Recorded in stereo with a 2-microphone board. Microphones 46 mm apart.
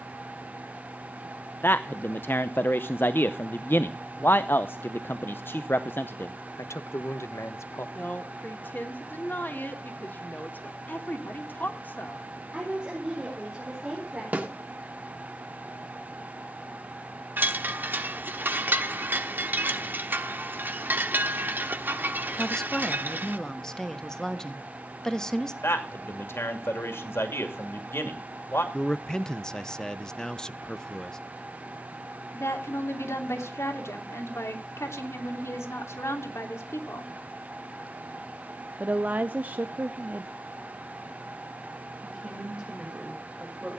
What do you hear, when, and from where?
1.6 s a man speaking: 50° left (ahead or behind), 0.6 m
6.6 s a man speaking: 85° left, 0.8 m
8.0 s a woman speaking: 40° left (ahead or behind), 1.9 m
12.5 s a woman speaking: 20° right (ahead or behind), 4.5 m
14.3 s a snare drum: 40° right (ahead or behind), 1.7 m
17.4 s a chime: 45° right (ahead or behind), 1.2 m
22.4 s a woman speaking: 10° left (ahead or behind), 1.2 m
25.6 s a man speaking: 60° left (ahead or behind), 2.5 m
28.7 s a man speaking: 15° left (ahead or behind), 0.6 m
32.3 s a woman speaking: 85° left, 3 m
38.8 s a woman speaking: 35° right (ahead or behind), 0.7 m
42.0 s a woman speaking: 20° right (ahead or behind), 6 m